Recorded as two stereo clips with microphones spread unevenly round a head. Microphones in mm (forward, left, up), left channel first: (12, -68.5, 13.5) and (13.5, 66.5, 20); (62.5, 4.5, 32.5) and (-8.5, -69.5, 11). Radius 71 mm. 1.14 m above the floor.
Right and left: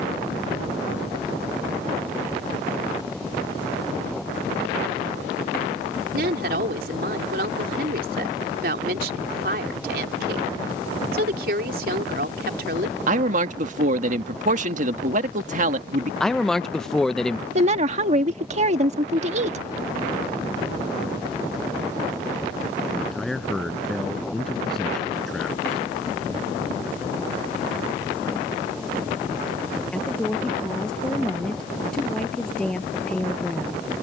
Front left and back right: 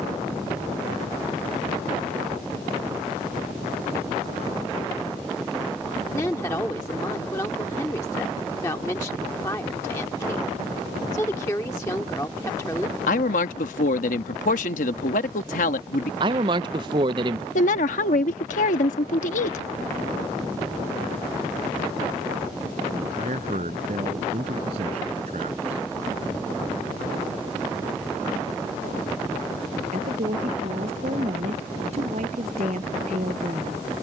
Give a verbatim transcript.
Nan had always in mind what Uncle Henry said about mentioning fire to Aunt Kate. So the curious young girl kept her lip. I remarked before that in proportion to the poetical talent would be. I remarked before that in. The men are hungry. We could carry them something to eat. The entire herd fell into the possession of Travis. At the door he paused for a moment to wipe his damp, pale brow.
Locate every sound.
6.1 s a woman speaking: 120° left
13.1 s a man speaking: 55° left
16.2 s a man speaking: 175° right
17.6 s a woman speaking: 45° left
22.9 s a man speaking: straight behind
29.9 s a woman speaking: 175° right